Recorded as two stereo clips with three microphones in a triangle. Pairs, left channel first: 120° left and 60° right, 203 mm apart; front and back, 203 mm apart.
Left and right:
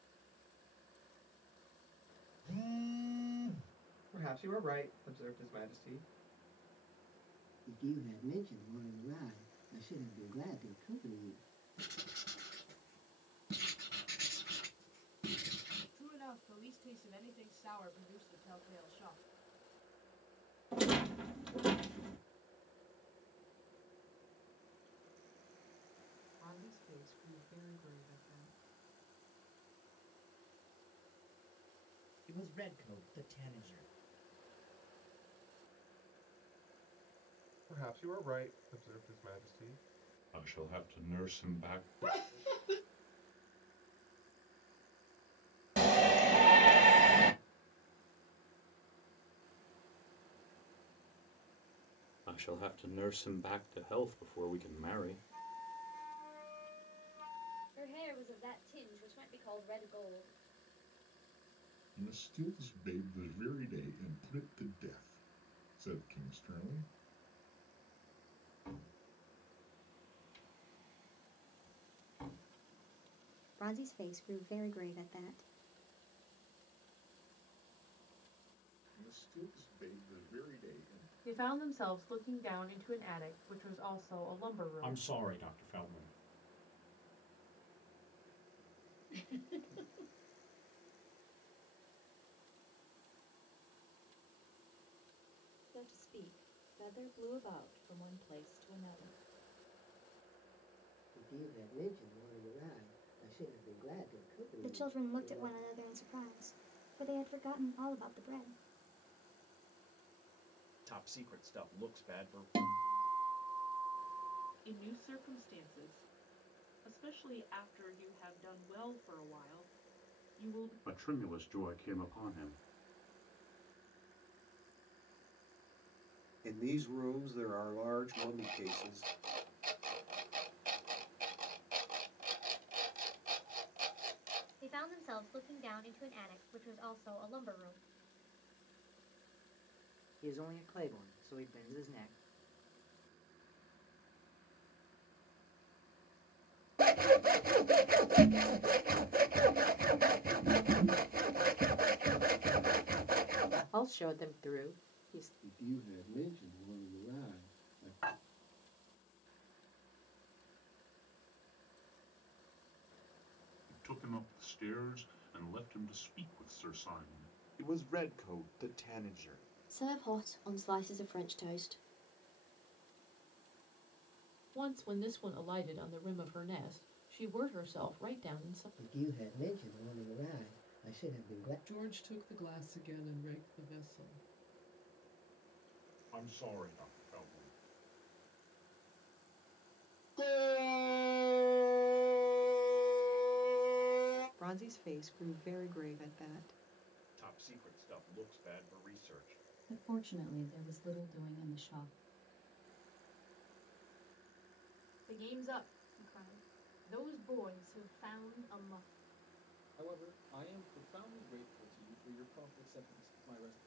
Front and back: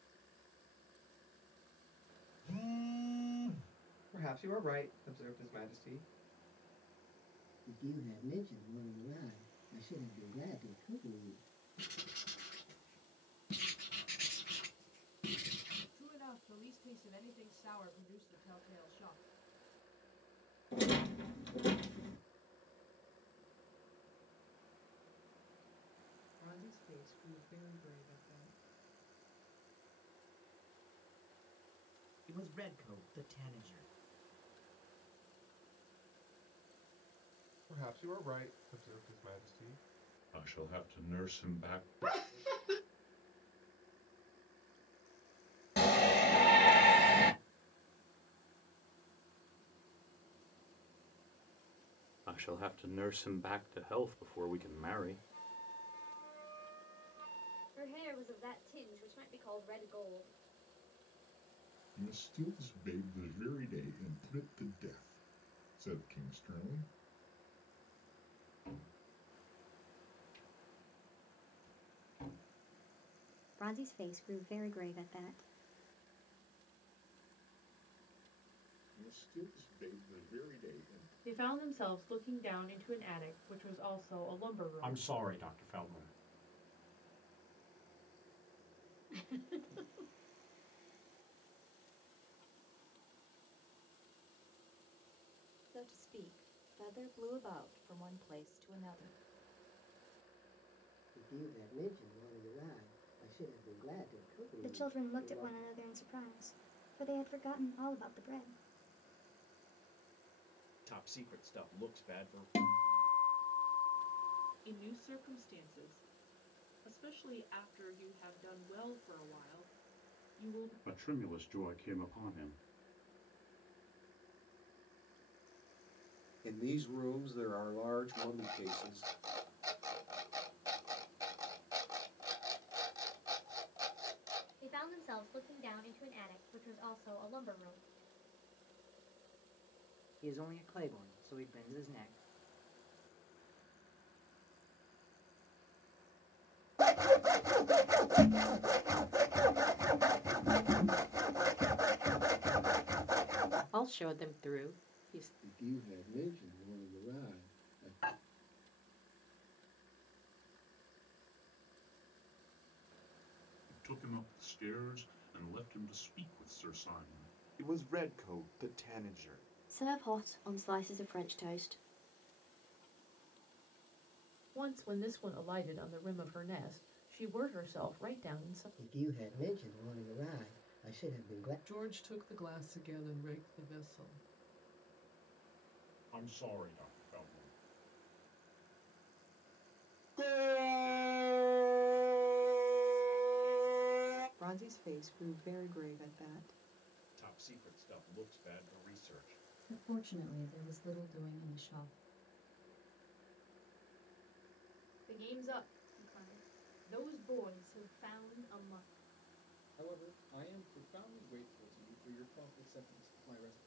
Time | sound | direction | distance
2.4 | a phone buzzing | 55° left | 3 m
4.1 | a man speaking | 5° right | 2 m
7.7 | a man speaking | 30° left | 3.5 m
11.8 | writing | 30° right | 1.7 m
15.9 | a woman speaking | 30° left | 3 m
20.7 | a rattle | 25° left | 2.5 m
26.4 | a woman speaking | 35° left | 3.5 m
32.3 | a man speaking | 95° left | 2.5 m
37.7 | a man speaking | 135° right | 1.1 m
40.3 | a man speaking | 15° right | 2.5 m
42.0 | laughter | 90° left | 1.0 m
45.8 | a shout | 15° right | 2 m
52.3 | a man speaking | 105° left | 1.0 m
55.3 | a flute | 15° left | 1.9 m
57.8 | a woman speaking | 75° left | 2 m
62.0 | a man speaking | 25° right | 2.5 m
68.7 | a cupboard door | 45° left | 3.5 m
73.6 | a woman speaking | 65° left | 0.8 m
79.0 | a man speaking | 45° left | 3 m
81.2 | a woman speaking | 45° left | 2 m
84.8 | a man speaking | 100° left | 1.8 m
89.1 | a giggle | 95° left | 1.0 m
95.7 | a woman speaking | 90° left | 1.1 m
101.2 | a man speaking | 60° left | 1.4 m
104.6 | a woman speaking | 20° right | 1.1 m
110.9 | a man speaking | 5° left | 1.4 m
112.5 | a guitar | 15° right | 0.8 m
114.7 | a woman speaking | 40° left | 3 m
120.8 | a man speaking | 45° left | 3.5 m
126.4 | a man speaking | 10° right | 1.1 m
128.1 | an alarm clock | 110° right | 0.8 m
134.6 | a woman speaking | 35° left | 1.6 m
140.2 | a man speaking | 60° left | 1.0 m
146.8 | scissors | 110° right | 0.5 m
153.7 | a woman speaking | 80° left | 0.8 m
155.4 | a man speaking | 40° left | 3 m
158.0 | dishes clattering | 40° left | 3.5 m
163.7 | a man speaking | 35° left | 3 m
167.6 | a man speaking | 140° left | 0.7 m
169.7 | a woman speaking | 75° left | 0.9 m
174.6 | a woman speaking | 110° right | 1.2 m
178.8 | a man speaking | 85° left | 1.7 m
181.7 | a woman speaking | 95° left | 1.8 m
186.1 | a man speaking | 45° left | 2.0 m
190.2 | a shout | 120° left | 0.8 m
194.4 | a woman speaking | 150° right | 0.7 m
197.2 | a man speaking | 20° left | 2 m
199.7 | a woman speaking | 30° left | 3.5 m
205.1 | a woman speaking | 35° left | 3 m
209.8 | a man speaking | 5° left | 2.5 m